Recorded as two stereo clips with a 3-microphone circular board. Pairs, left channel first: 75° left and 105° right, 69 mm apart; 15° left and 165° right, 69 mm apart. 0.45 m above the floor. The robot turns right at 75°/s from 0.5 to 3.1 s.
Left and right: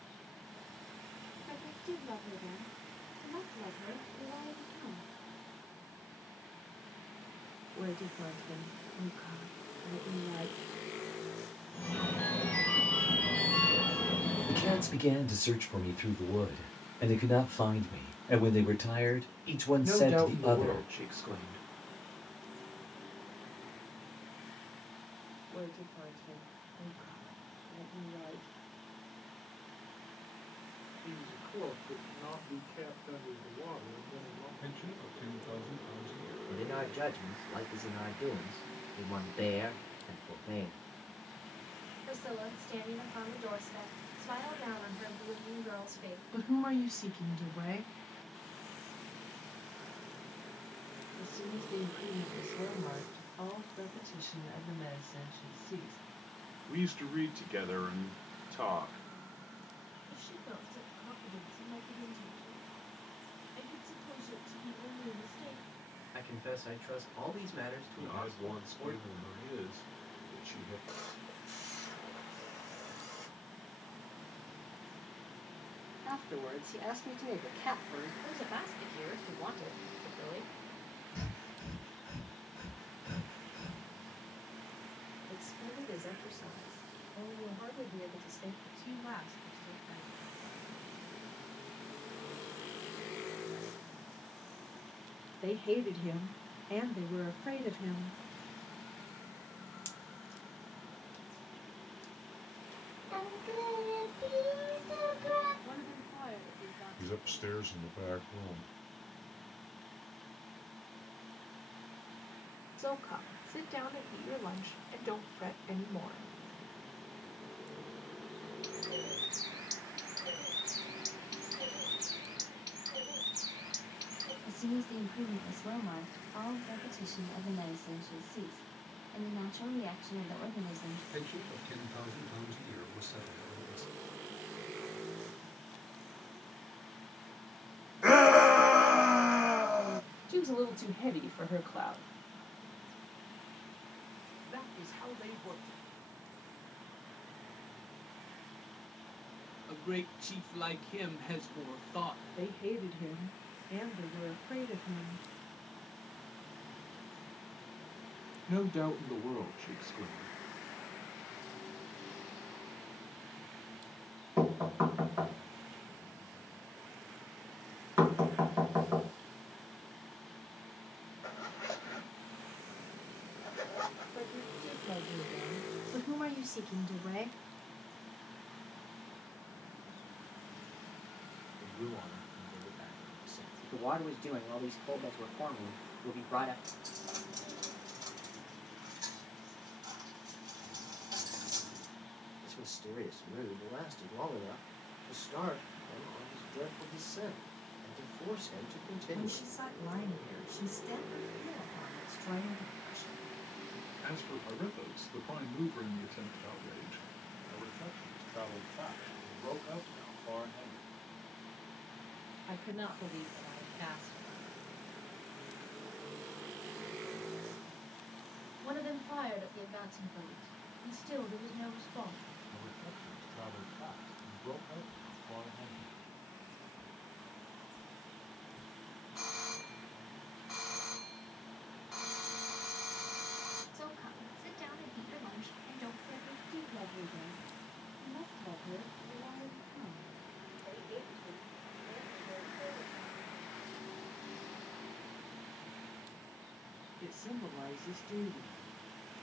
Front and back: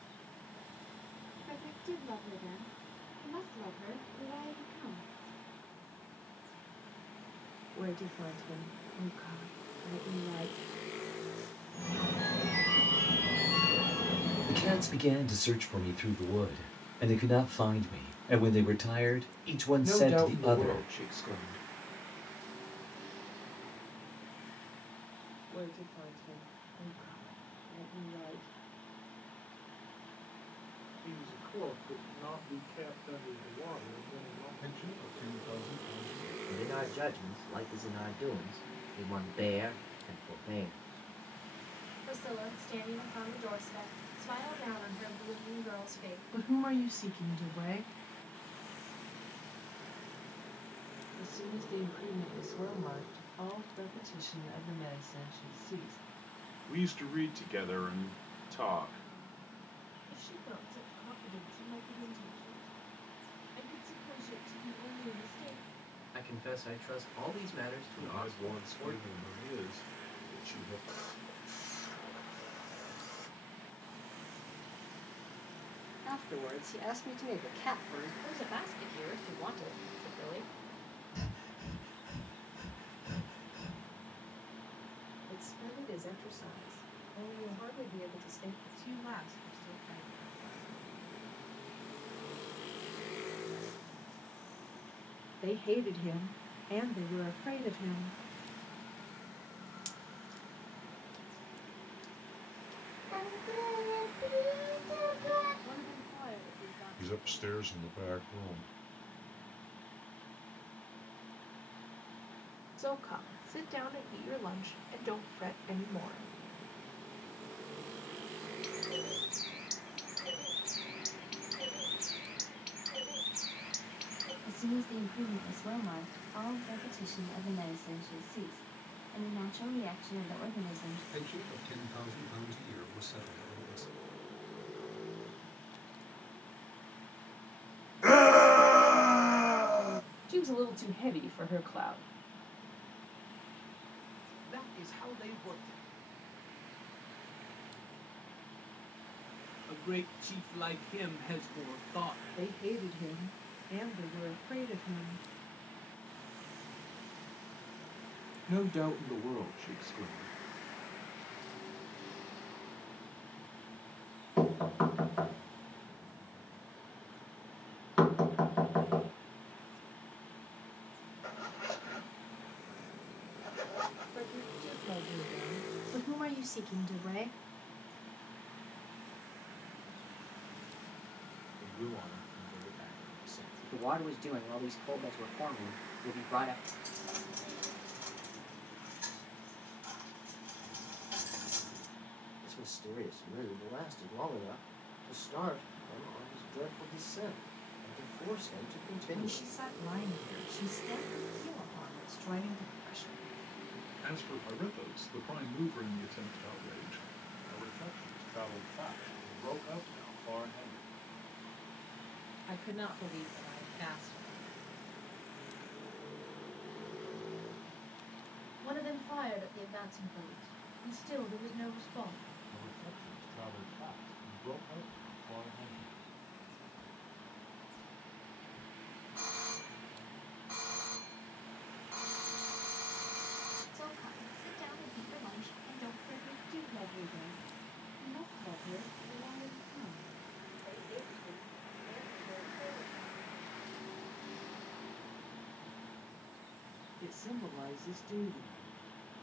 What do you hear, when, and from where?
1.5 s a woman speaking: 145° left, 1.1 m; by 5.1 s 90° right, 1.1 m
7.8 s a woman speaking: 85° right, 0.8 m
11.7 s a phone ringing: 25° left, 0.6 m
14.5 s a man speaking: 100° left, 1.2 m
19.8 s a woman speaking: 60° right, 1.4 m
25.5 s a woman speaking: 15° right, 1.7 m
31.0 s a man speaking: 30° right, 1.9 m
34.6 s a man speaking: 15° left, 1.4 m
36.5 s a man speaking: 140° left, 1.0 m
42.1 s a woman speaking: 55° right, 1.7 m
46.3 s a woman speaking: 10° left, 1.0 m
51.2 s a woman speaking: 20° left, 1.4 m
56.7 s a man speaking: 85° right, 0.8 m
60.1 s a woman speaking: 25° right, 2 m
66.1 s a man speaking: 55° right, 2 m
68.0 s a man speaking: 60° right, 1.9 m
70.9 s a camera shutter: 5° right, 1.5 m
76.0 s a man speaking: 75° right, 0.8 m
78.2 s a woman speaking: 55° right, 1.5 m
81.2 s breathing: straight ahead, 1.5 m
85.3 s a woman speaking: 20° right, 2 m
88.6 s a woman speaking: 25° right, 2.5 m
95.4 s a woman speaking: 40° right, 0.7 m
99.8 s a pop: 85° left, 0.6 m
103.1 s singing: 170° right, 1.1 m
105.6 s a woman speaking: 10° right, 1.5 m
107.0 s a man speaking: 100° left, 1.2 m
112.8 s a woman speaking: 30° left, 1.0 m
118.6 s a bird: 85° right, 0.6 m
124.4 s a woman speaking: 65° left, 1.1 m
131.1 s a man speaking: 50° right, 2 m
138.0 s a shout: 30° right, 2 m
140.3 s a woman speaking: 50° left, 0.9 m
144.4 s a man speaking: 45° right, 1.6 m
149.7 s a man speaking: 10° left, 0.8 m
152.4 s a woman speaking: 120° left, 0.7 m
158.5 s a woman speaking: 130° left, 0.8 m
164.4 s knocking: 65° right, 1.5 m
171.2 s a zipper: 45° left, 1.0 m
174.2 s a woman speaking: 45° left, 1.2 m
175.9 s a woman speaking: 65° right, 1.0 m
181.6 s a man speaking: 65° right, 1.1 m
183.6 s a man speaking: 100° left, 1.1 m
186.6 s a dropped coin: 105° right, 0.5 m
192.4 s a man speaking: 15° right, 1.7 m
199.1 s a woman speaking: 90° left, 1.6 m
204.0 s a man speaking: 50° left, 1.4 m
207.5 s a man speaking: 5° right, 1.8 m
212.5 s a woman speaking: 60° right, 2.0 m
218.6 s a woman speaking: 5° right, 1.9 m
222.5 s a man speaking: 175° left, 1.2 m
224.9 s a whoosh: 15° left, 1.0 m
229.2 s a doorbell: 175° left, 1.5 m
233.7 s a woman speaking: 10° right, 2.5 m
236.1 s a woman speaking: 85° right, 1.0 m
240.7 s a woman speaking: 45° right, 2.0 m
247.0 s a woman speaking: 160° right, 1.0 m